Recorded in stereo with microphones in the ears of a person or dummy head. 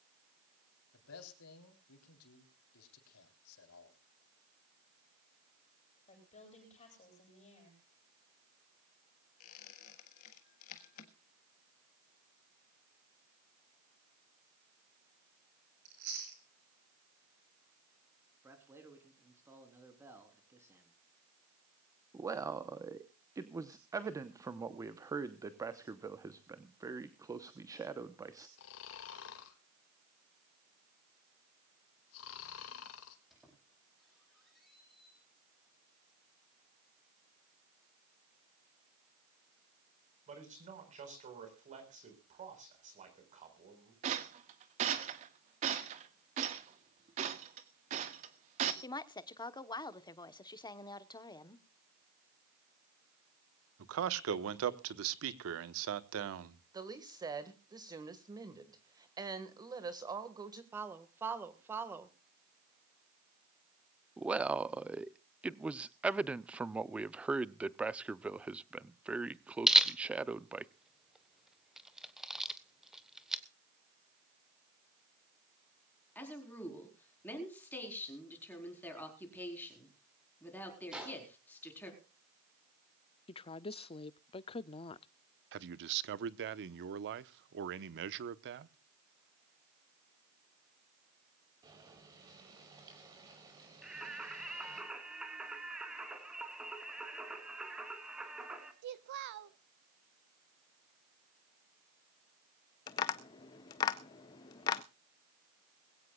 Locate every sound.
0.9 s a man speaking: 80° left, 3.5 m
6.1 s a woman speaking: 35° left (ahead or behind), 9 m
9.4 s a squeak: 45° left (ahead or behind), 1.4 m
15.8 s chewing: 55° right (ahead or behind), 4.5 m
18.4 s a man speaking: 15° right (ahead or behind), 3.5 m
22.1 s a man speaking: 15° right (ahead or behind), 0.9 m
28.6 s snoring: 80° left, 2 m
33.3 s a squeak: centre (ahead or behind), 8 m
40.3 s a man speaking: 40° right (ahead or behind), 5 m
44.0 s a rattle: 40° right (ahead or behind), 1.5 m
48.8 s a woman speaking: 20° left (ahead or behind), 1.0 m
53.8 s a man speaking: 75° right (ahead or behind), 1.3 m
56.7 s a woman speaking: 20° right (ahead or behind), 1.7 m
60.7 s a woman speaking: 15° right (ahead or behind), 1.6 m
64.2 s a man speaking: 5° right (ahead or behind), 0.6 m
69.7 s a camera shutter: centre (ahead or behind), 1.2 m
76.2 s a woman speaking: 10° left (ahead or behind), 4 m
80.9 s a gunshot: 5° right (ahead or behind), 5 m
83.3 s a woman speaking: 30° left (ahead or behind), 0.5 m
85.5 s a man speaking: 60° right (ahead or behind), 1.0 m
91.6 s boiling: 20° right (ahead or behind), 5 m
93.8 s singing: 5° right (ahead or behind), 2.5 m
98.8 s a child speaking: 60° right (ahead or behind), 1.1 m
102.9 s tapping: 20° left (ahead or behind), 0.5 m